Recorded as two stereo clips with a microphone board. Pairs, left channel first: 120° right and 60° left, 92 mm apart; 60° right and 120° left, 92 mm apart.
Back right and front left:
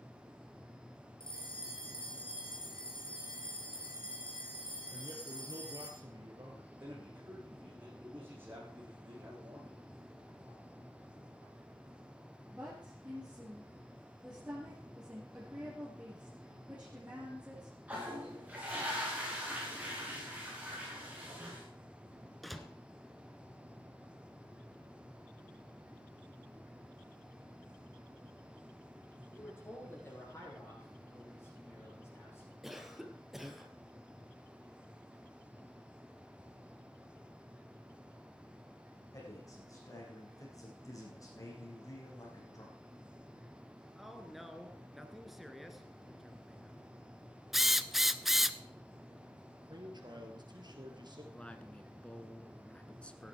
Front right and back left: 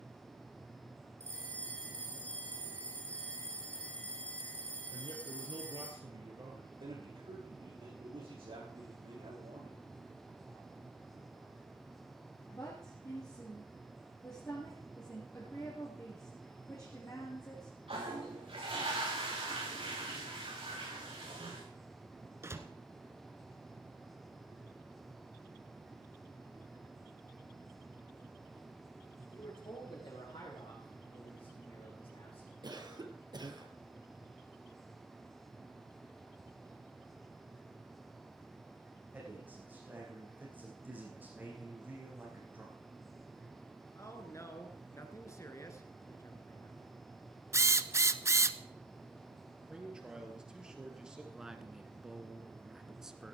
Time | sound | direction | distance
1.2 | a bell | 135° right | 3.5 m
4.9 | a man speaking | 90° left | 2.5 m
6.8 | a man speaking | 125° left | 7.5 m
12.5 | a woman speaking | 10° right | 3.5 m
17.9 | a toilet flushing | 135° left | 6 m
22.4 | a door slam | 150° left | 1.0 m
29.3 | a man speaking | 60° right | 5.5 m
32.6 | a cough | 145° left | 2 m
39.1 | a man speaking | 170° right | 6 m
43.9 | a man speaking | 25° right | 1.6 m
47.5 | a drill | 145° left | 0.5 m
49.5 | a man speaking | 40° left | 2.5 m
51.3 | a man speaking | 170° right | 1.1 m